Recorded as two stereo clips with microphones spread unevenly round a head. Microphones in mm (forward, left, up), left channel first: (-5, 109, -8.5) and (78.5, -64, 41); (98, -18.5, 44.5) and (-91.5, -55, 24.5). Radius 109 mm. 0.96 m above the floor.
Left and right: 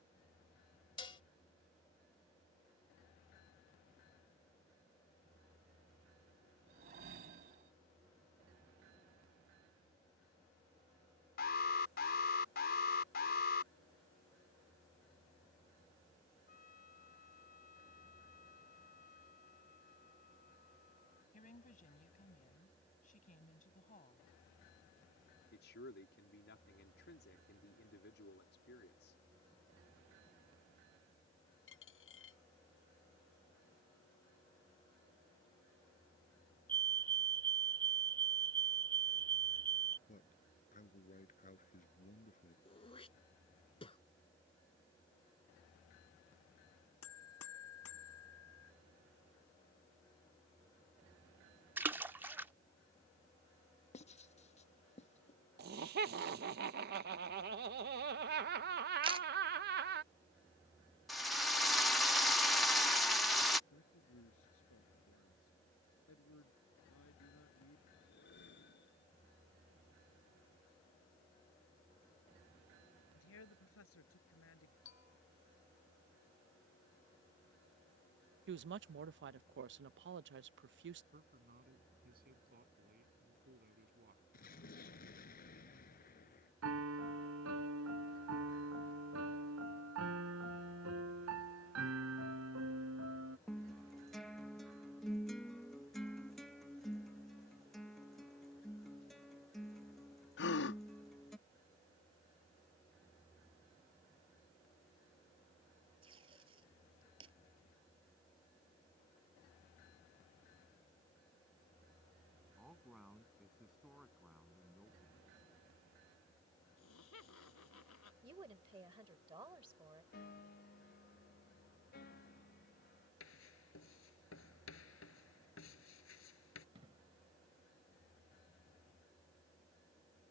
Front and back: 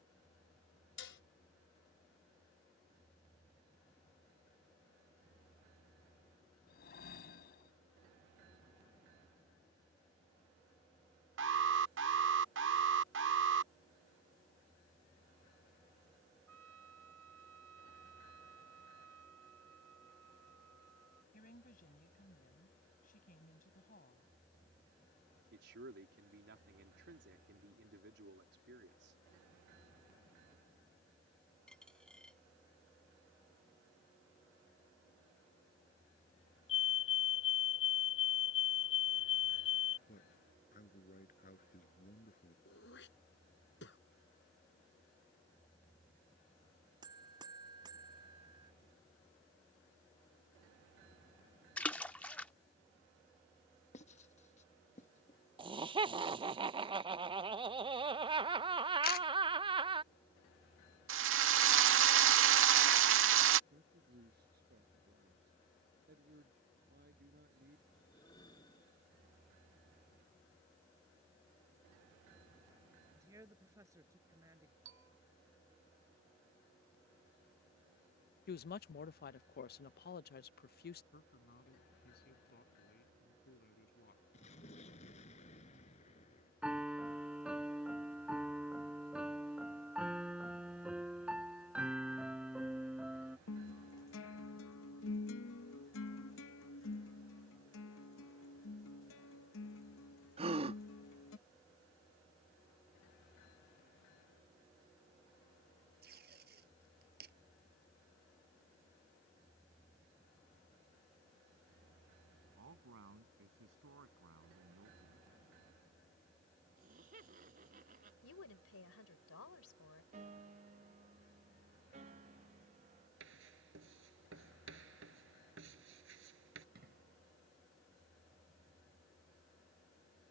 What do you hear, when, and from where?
1.0 s dishes clattering: 50° left
6.7 s a whoosh: 25° right
11.4 s an alarm: 165° left
16.5 s a trumpet: 170° left
21.3 s a woman speaking: 65° left
25.5 s a man speaking: 155° left
31.7 s a dropped coin: 95° left
36.7 s a fire alarm: 35° left
40.1 s a man speaking: 65° left
42.6 s throat clearing: 50° left
47.0 s a buzzer: 120° left
51.8 s a splash: 50° right
53.9 s writing: 70° left
55.6 s laughter: 110° right
59.0 s a camera shutter: 5° left
61.1 s a drill: 155° right
63.7 s a man speaking: 140° left
67.9 s a whoosh: 85° left
73.1 s a man speaking: 115° left
74.8 s a bell: 155° left
78.5 s a woman speaking: 30° right
81.1 s a man speaking: 25° right
84.3 s an explosion: 70° left
86.6 s a piano: 85° right
93.5 s a guitar: 30° left
100.4 s a gasp: 130° left
106.0 s tape being pulled: 130° right
112.6 s a man speaking: 150° right
116.8 s laughter: 135° left
118.2 s a woman speaking: straight ahead
120.1 s a piano: 140° left
123.2 s writing: 155° left
126.8 s an explosion: 130° right